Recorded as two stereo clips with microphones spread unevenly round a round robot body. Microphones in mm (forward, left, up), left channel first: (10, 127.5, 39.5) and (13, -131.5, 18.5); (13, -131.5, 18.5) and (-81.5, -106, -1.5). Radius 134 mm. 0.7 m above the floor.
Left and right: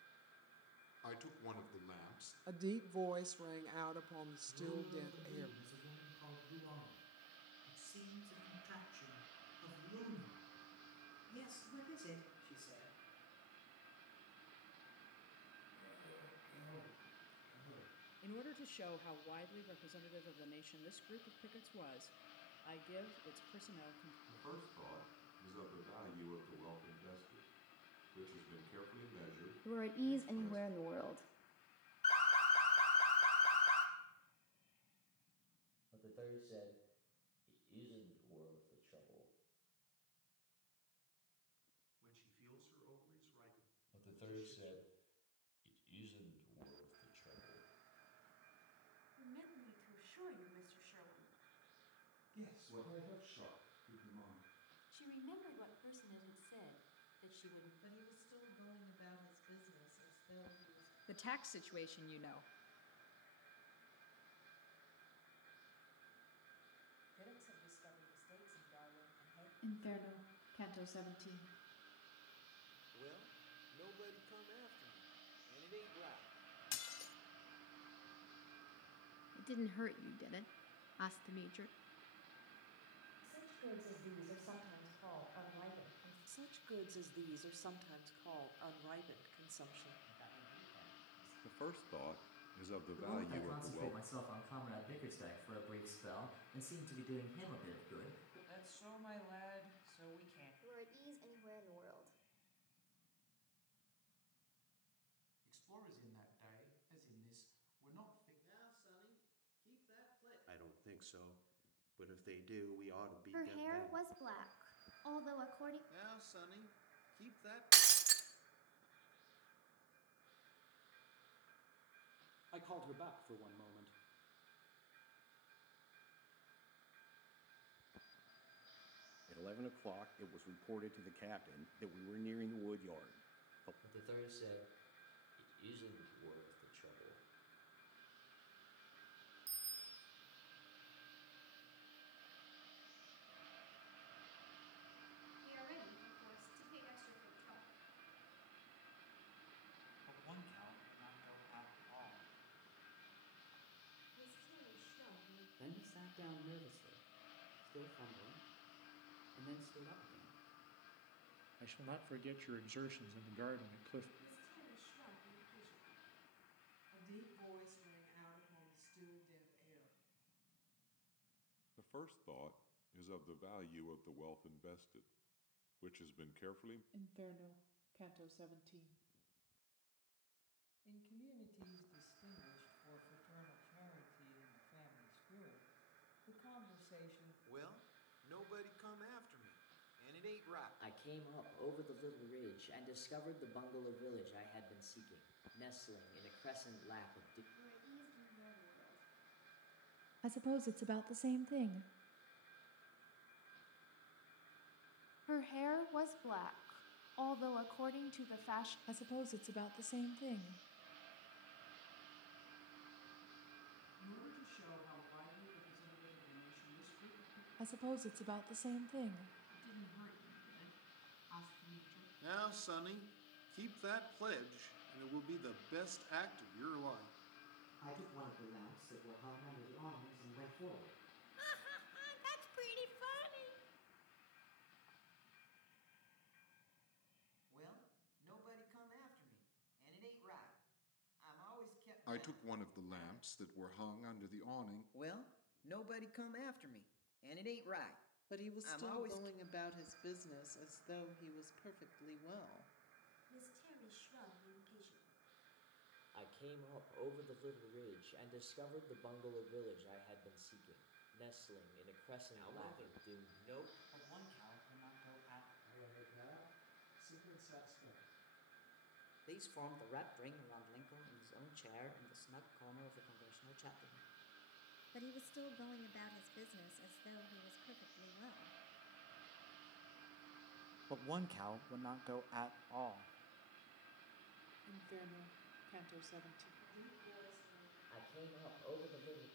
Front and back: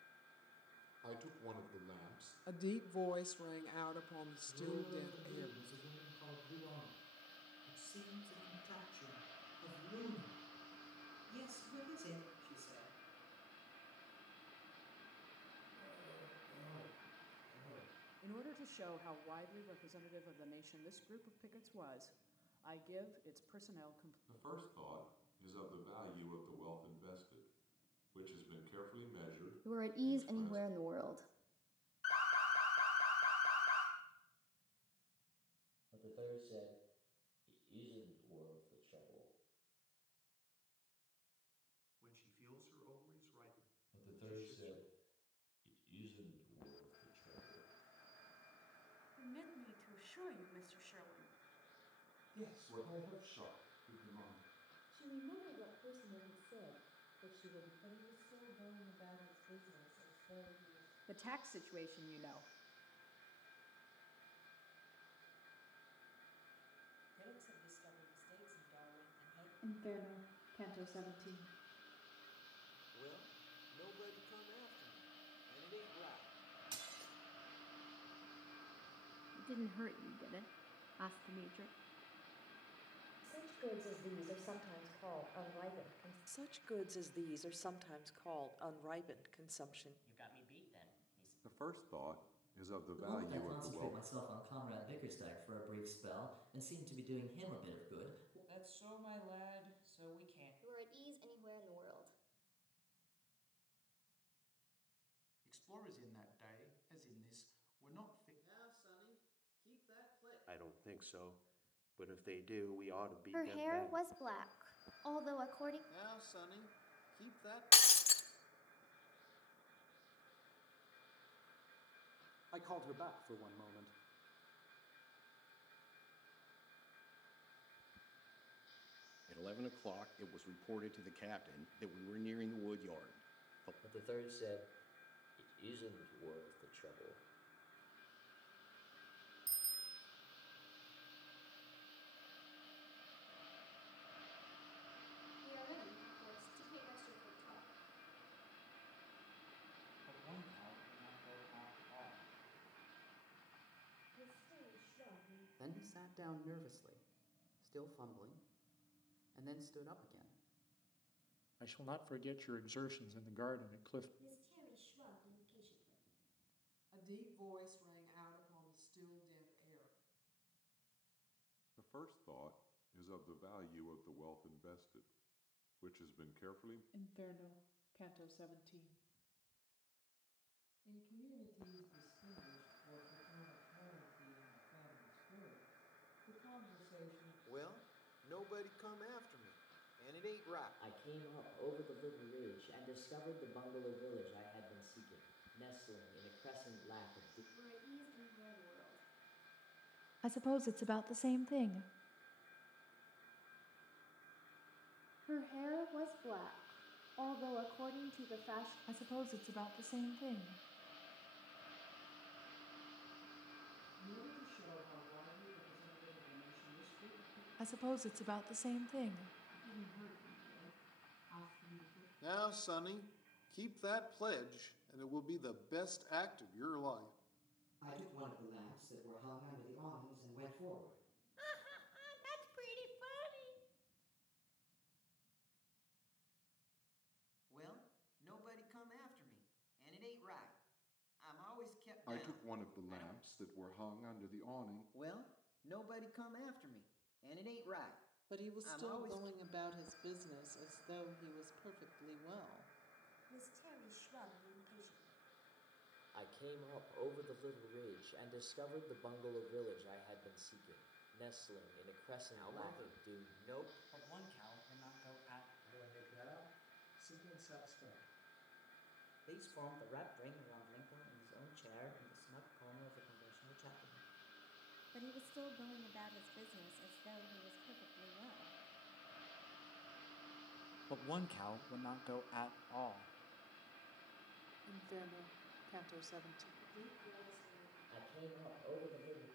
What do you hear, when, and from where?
1.0 s a man speaking: 125° left, 2.0 m
2.5 s a woman speaking: 30° right, 0.8 m
4.5 s a man speaking: 50° right, 8 m
11.3 s a man speaking: 165° left, 7.5 m
15.8 s a cough: 145° left, 6 m
18.2 s a woman speaking: 140° left, 1.1 m
24.3 s a man speaking: 165° right, 5.5 m
29.6 s a woman speaking: 175° left, 0.8 m
32.0 s an alarm: 25° left, 3 m
35.9 s a man speaking: 175° right, 4 m
42.0 s a man speaking: 130° right, 8.5 m
43.9 s a man speaking: 25° left, 4 m
49.2 s a woman speaking: 105° right, 4.5 m
52.3 s a man speaking: 150° right, 6 m
54.9 s a woman speaking: 105° left, 2.5 m
57.8 s a woman speaking: 60° left, 3 m
61.1 s a woman speaking: 115° left, 0.9 m
67.2 s a woman speaking: 170° left, 4.5 m
69.6 s a woman speaking: 65° left, 1.6 m
72.9 s a man speaking: 25° right, 1.7 m
76.7 s dishes clattering: 135° left, 0.6 m
79.3 s a woman speaking: 115° left, 0.5 m
83.2 s a woman speaking: 100° right, 3 m
86.3 s a woman speaking: 110° right, 1.4 m
90.0 s a man speaking: 95° right, 5.5 m
91.4 s a man speaking: 140° left, 1.1 m
93.0 s a man speaking: 175° left, 6.5 m
98.5 s a woman speaking: straight behind, 4.5 m
100.6 s a woman speaking: 165° right, 2 m
105.5 s a man speaking: 100° right, 6 m
108.4 s a man speaking: 150° right, 8.5 m
110.5 s a man speaking: 125° right, 1.7 m
113.3 s a woman speaking: 110° right, 1.8 m
115.9 s a man speaking: 55° right, 1.5 m
117.7 s breaking glass: 35° right, 1.1 m
122.5 s a man speaking: 155° right, 1.4 m
129.3 s a man speaking: 145° right, 0.7 m
133.8 s a man speaking: 85° right, 2.5 m
139.5 s a bicycle bell: 60° right, 4.5 m
145.4 s a woman speaking: 55° right, 7 m
150.1 s a man speaking: 90° left, 4.5 m
154.2 s a woman speaking: 55° left, 2.5 m
155.6 s a man speaking: 150° right, 2 m
161.6 s a man speaking: 60° right, 1.3 m
164.2 s a woman speaking: straight behind, 6.5 m
166.9 s a woman speaking: 155° right, 5 m
171.8 s a man speaking: 40° left, 0.7 m
176.9 s a woman speaking: 30° right, 1.2 m
180.8 s a man speaking: 30° left, 3.5 m
187.5 s a man speaking: 70° right, 1.7 m
190.8 s a man speaking: 40° left, 2.5 m
197.5 s a woman speaking: 120° right, 7 m
200.2 s a woman speaking: 105° right, 0.7 m
205.3 s a woman speaking: 100° left, 1.1 m
208.9 s a woman speaking: 75° left, 1.0 m
214.0 s a woman speaking: 135° left, 4.5 m
217.6 s a woman speaking: 135° right, 1.1 m
219.5 s a woman speaking: 60° left, 5.5 m
222.2 s a man speaking: 65° right, 1.2 m
227.8 s a man speaking: 165° left, 7 m
231.4 s laughter: 80° left, 1.3 m
237.5 s a man speaking: 105° right, 5.5 m
242.1 s a man speaking: 70° left, 1.0 m
244.9 s a man speaking: 45° left, 1.2 m
248.3 s a woman speaking: 150° left, 1.2 m
253.3 s a woman speaking: 135° right, 4.5 m
256.1 s a man speaking: 160° right, 1.8 m
262.3 s a man speaking: 155° right, 3 m
263.9 s a man speaking: 85° right, 6 m
265.6 s a man speaking: 110° right, 9.5 m
269.3 s a man speaking: 30° left, 1.7 m
274.9 s a woman speaking: 125° left, 1.0 m
280.9 s a man speaking: 30° right, 0.7 m
284.7 s a woman speaking: 150° right, 1.6 m
286.6 s a woman speaking: 50° right, 8 m
287.9 s a man speaking: 175° left, 3.5 m